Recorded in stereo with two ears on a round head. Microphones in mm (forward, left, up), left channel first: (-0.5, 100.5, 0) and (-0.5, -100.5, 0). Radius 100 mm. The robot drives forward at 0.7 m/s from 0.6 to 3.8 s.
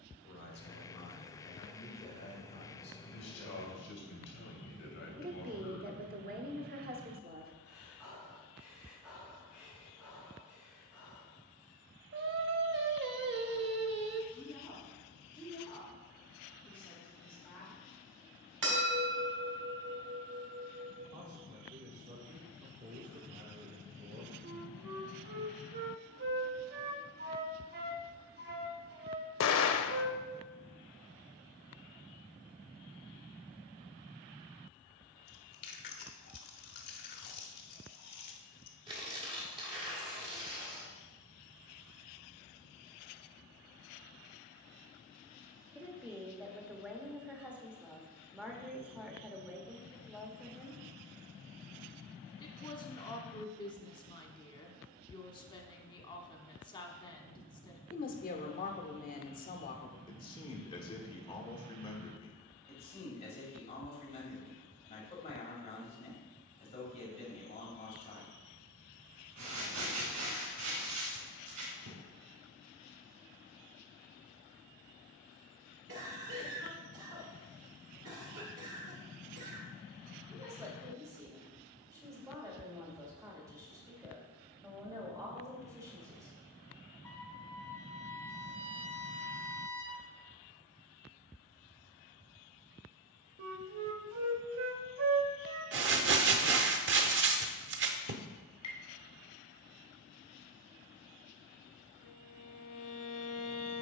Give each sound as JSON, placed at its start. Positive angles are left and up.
{"t": 0.2, "sound": "a man speaking", "side_deg": 50, "distance_m": 1.4}
{"t": 3.0, "sound": "a man speaking", "side_deg": 60, "distance_m": 3.0}
{"t": 5.2, "sound": "a woman speaking", "side_deg": -45, "distance_m": 1.0}
{"t": 7.6, "sound": "breathing", "side_deg": -5, "distance_m": 3.5}
{"t": 12.1, "sound": "singing", "side_deg": -50, "distance_m": 0.7}
{"t": 14.3, "sound": "a woman speaking", "side_deg": 5, "distance_m": 3.0}
{"t": 18.6, "sound": "a bell", "side_deg": -75, "distance_m": 2.5}
{"t": 21.1, "sound": "a man speaking", "side_deg": -35, "distance_m": 1.6}
{"t": 24.4, "sound": "a flute", "side_deg": -45, "distance_m": 0.8}
{"t": 29.4, "sound": "an explosion", "side_deg": 60, "distance_m": 0.5}
{"t": 35.2, "sound": "chewing", "side_deg": 45, "distance_m": 0.9}
{"t": 38.9, "sound": "tearing paper", "side_deg": -25, "distance_m": 1.3}
{"t": 45.8, "sound": "a woman speaking", "side_deg": -5, "distance_m": 1.1}
{"t": 52.4, "sound": "a woman speaking", "side_deg": 20, "distance_m": 0.9}
{"t": 57.9, "sound": "a woman speaking", "side_deg": 40, "distance_m": 1.0}
{"t": 60.1, "sound": "a man speaking", "side_deg": 20, "distance_m": 1.4}
{"t": 62.7, "sound": "a man speaking", "side_deg": 30, "distance_m": 2.5}
{"t": 69.4, "sound": "crumpling", "side_deg": -80, "distance_m": 2.5}
{"t": 75.9, "sound": "a cough", "side_deg": -55, "distance_m": 1.7}
{"t": 80.3, "sound": "a woman speaking", "side_deg": -15, "distance_m": 2.0}
{"t": 87.0, "sound": "a trumpet", "side_deg": 15, "distance_m": 1.1}
{"t": 93.4, "sound": "a flute", "side_deg": -60, "distance_m": 0.8}
{"t": 95.7, "sound": "crumpling", "side_deg": -55, "distance_m": 0.7}
{"t": 98.6, "sound": "tapping", "side_deg": 25, "distance_m": 1.4}
{"t": 102.0, "sound": "a violin", "side_deg": 30, "distance_m": 2.5}